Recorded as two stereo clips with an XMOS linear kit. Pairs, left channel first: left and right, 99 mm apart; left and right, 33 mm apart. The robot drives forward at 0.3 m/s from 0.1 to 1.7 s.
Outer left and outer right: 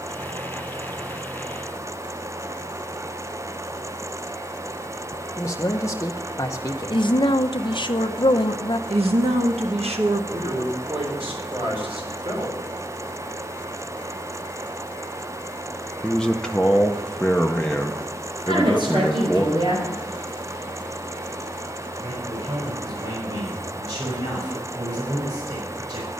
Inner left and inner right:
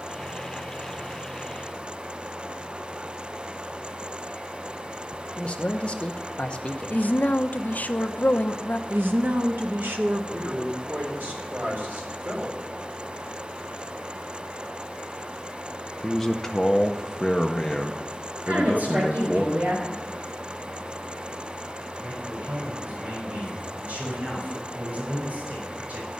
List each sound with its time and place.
5.4 s a man speaking: 30° left (ahead or behind), 0.6 m
6.9 s a woman speaking: 55° left (ahead or behind), 0.6 m
8.9 s a woman speaking: 85° right, 1.1 m
10.3 s a man speaking: 75° right (ahead or behind), 4 m
16.0 s a man speaking: 5° left (ahead or behind), 0.5 m
18.5 s a woman speaking: 60° right (ahead or behind), 4.5 m
22.0 s a man speaking: 65° right (ahead or behind), 4 m